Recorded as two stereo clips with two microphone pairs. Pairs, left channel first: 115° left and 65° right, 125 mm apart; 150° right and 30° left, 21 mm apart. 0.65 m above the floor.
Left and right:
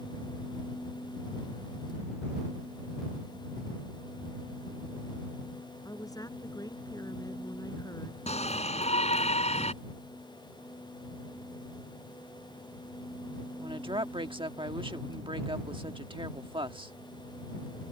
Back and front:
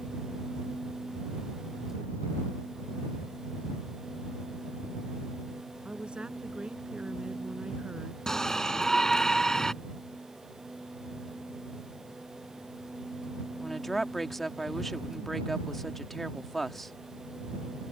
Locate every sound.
5.8 s a woman speaking: 55° left
8.3 s a shout: 145° left
13.6 s a woman speaking: 80° right